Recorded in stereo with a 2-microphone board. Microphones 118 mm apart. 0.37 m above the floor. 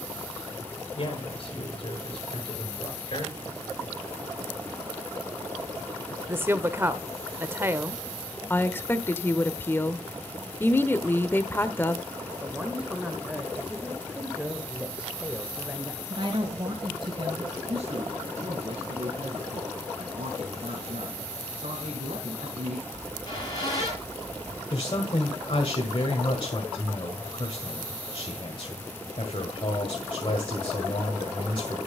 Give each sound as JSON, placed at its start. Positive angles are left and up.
{"t": 0.9, "sound": "a man speaking", "side_deg": 45, "distance_m": 6.5}
{"t": 6.3, "sound": "a woman speaking", "side_deg": -20, "distance_m": 0.9}
{"t": 8.5, "sound": "a woman speaking", "side_deg": 20, "distance_m": 0.8}
{"t": 12.2, "sound": "a woman speaking", "side_deg": -10, "distance_m": 1.4}
{"t": 16.1, "sound": "a woman speaking", "side_deg": -45, "distance_m": 3.0}
{"t": 17.7, "sound": "a man speaking", "side_deg": -75, "distance_m": 3.0}
{"t": 22.9, "sound": "a squeak", "side_deg": 35, "distance_m": 7.0}
{"t": 24.7, "sound": "a man speaking", "side_deg": 45, "distance_m": 1.9}